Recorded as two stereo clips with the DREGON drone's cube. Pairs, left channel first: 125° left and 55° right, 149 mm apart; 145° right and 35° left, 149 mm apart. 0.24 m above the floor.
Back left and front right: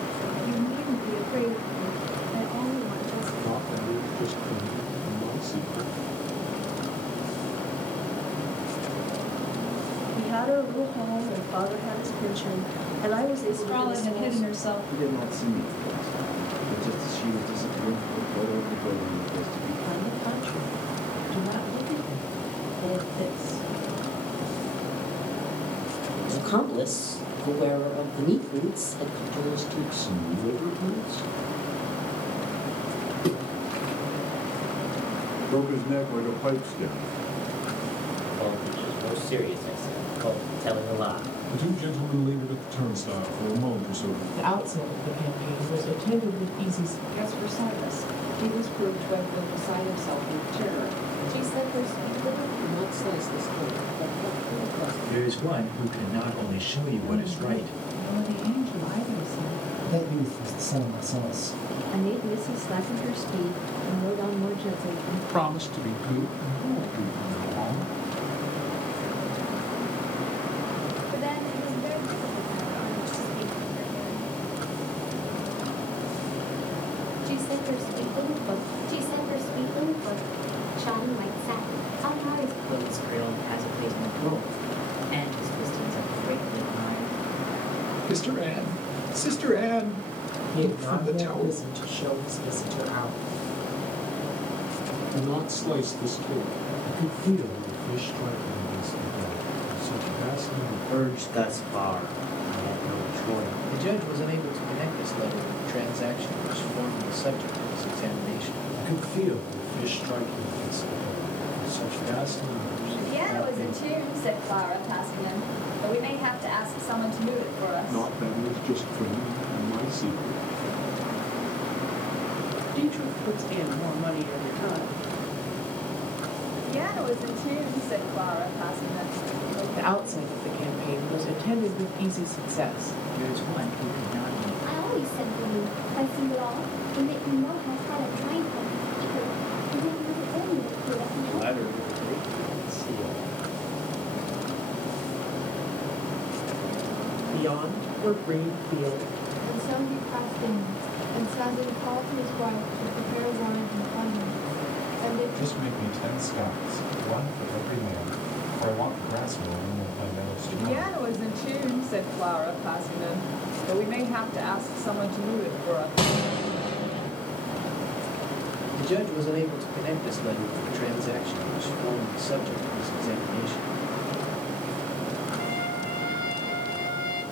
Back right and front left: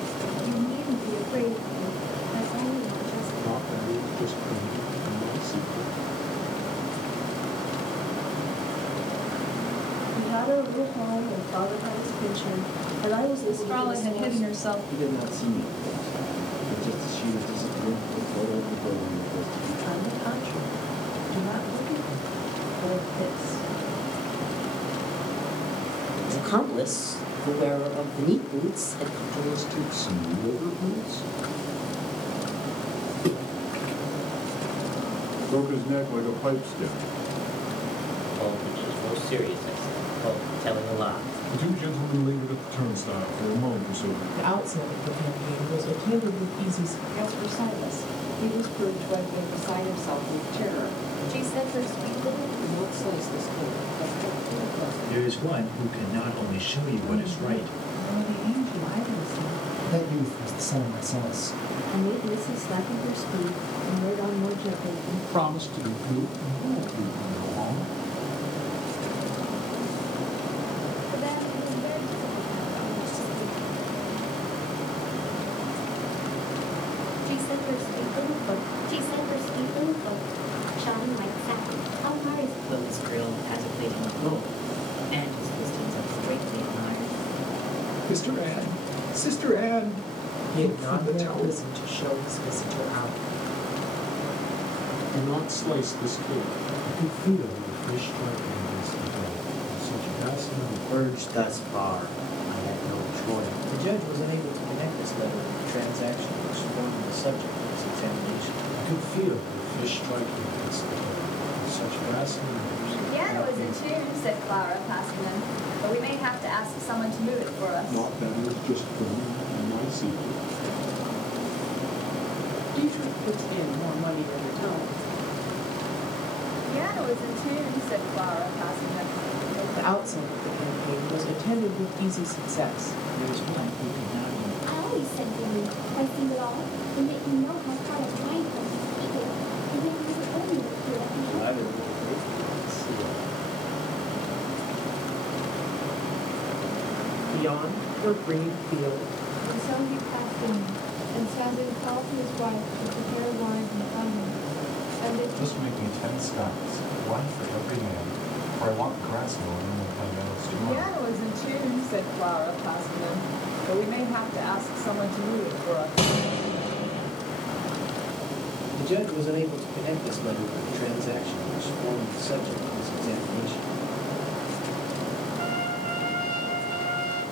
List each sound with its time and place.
0.4 s a woman speaking: 60° left, 1.4 m; by 3.3 s 145° right, 1.7 m
3.4 s a man speaking: 90° left, 1.3 m
10.2 s a woman speaking: 150° right, 1.3 m
13.5 s a woman speaking: 130° left, 1.2 m
14.9 s a man speaking: 130° right, 2 m
19.8 s a woman speaking: 150° left, 1.1 m
26.3 s a woman speaking: 120° left, 1.1 m
29.3 s a man speaking: 110° right, 1.0 m
33.2 s a splash: 95° left, 1.7 m
35.5 s a man speaking: 80° left, 1.0 m
38.3 s a man speaking: 80° right, 1.2 m
41.5 s a man speaking: 85° right, 1.7 m
44.4 s a woman speaking: 45° left, 1.8 m
47.1 s a woman speaking: 90° right, 2.5 m
51.3 s a woman speaking: 50° right, 1.1 m
52.6 s a man speaking: 105° right, 2 m
55.1 s a man speaking: 125° right, 2 m
57.0 s a woman speaking: 150° left, 1.8 m
59.9 s a man speaking: 55° right, 1.4 m
61.9 s a woman speaking: 130° right, 1.3 m
65.1 s a man speaking: 30° left, 1.0 m
71.1 s a woman speaking: 160° right, 1.1 m
77.2 s a woman speaking: 85° right, 1.1 m
78.9 s a woman speaking: 120° right, 2.5 m
82.7 s a man speaking: 115° right, 2 m
88.1 s a man speaking: 150° right, 1.0 m
90.5 s a woman speaking: 105° right, 2.5 m
95.1 s a man speaking: 105° right, 1.5 m
96.8 s a man speaking: 105° right, 2.5 m
100.9 s a man speaking: straight behind, 1.4 m
103.7 s a man speaking: 50° left, 1.0 m
108.7 s a man speaking: 130° right, 2.5 m
113.0 s a woman speaking: 90° right, 2 m
117.9 s a man speaking: 135° right, 2 m
122.8 s a woman speaking: 170° right, 1.5 m
126.5 s a woman speaking: 15° right, 0.9 m
129.8 s a woman speaking: 120° right, 1.0 m
133.2 s a man speaking: 20° left, 1.3 m
134.7 s a woman speaking: 135° right, 2.0 m
141.3 s a man speaking: 130° right, 1.0 m
147.3 s a woman speaking: 20° right, 1.1 m
149.4 s a woman speaking: 105° right, 2 m
155.3 s a man speaking: 120° left, 1.6 m
160.5 s a woman speaking: 130° right, 1.0 m
166.0 s a gunshot: 175° left, 1.1 m
168.8 s a man speaking: 35° left, 1.4 m
175.4 s a trumpet: 105° left, 1.4 m